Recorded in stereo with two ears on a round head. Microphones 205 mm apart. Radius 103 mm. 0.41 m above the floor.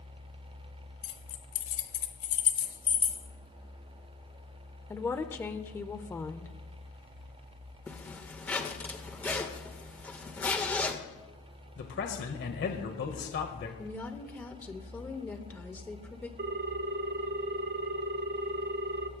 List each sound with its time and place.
1.0 s keys jangling: 65° left (ahead or behind), 1.7 m; by 3.2 s 5° left (ahead or behind), 1.7 m
4.9 s a woman speaking: 10° left (ahead or behind), 0.9 m
7.9 s a zipper: 10° left (ahead or behind), 1.1 m
11.8 s a man speaking: 50° left (ahead or behind), 1.4 m
13.8 s a woman speaking: 10° left (ahead or behind), 1.1 m
16.4 s a ringtone: 40° right (ahead or behind), 0.7 m